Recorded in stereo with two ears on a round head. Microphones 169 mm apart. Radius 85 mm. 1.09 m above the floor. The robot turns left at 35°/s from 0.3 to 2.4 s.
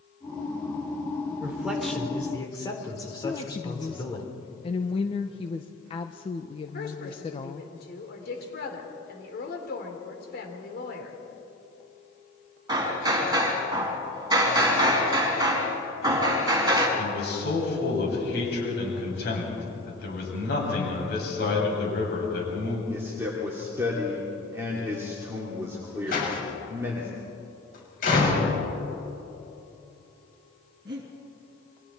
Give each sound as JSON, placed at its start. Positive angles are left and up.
{"t": 1.4, "sound": "a man speaking", "azimuth_deg": -165, "distance_m": 3.0}
{"t": 3.2, "sound": "a woman speaking", "side_deg": 30, "distance_m": 0.7}
{"t": 6.7, "sound": "a woman speaking", "side_deg": 55, "distance_m": 3.0}
{"t": 12.7, "sound": "hammering", "side_deg": -20, "distance_m": 3.5}
{"t": 17.0, "sound": "a man speaking", "side_deg": 55, "distance_m": 6.5}
{"t": 22.9, "sound": "a man speaking", "side_deg": -15, "distance_m": 2.5}
{"t": 26.1, "sound": "a door slam", "side_deg": 45, "distance_m": 6.0}
{"t": 30.9, "sound": "breathing", "side_deg": -25, "distance_m": 3.0}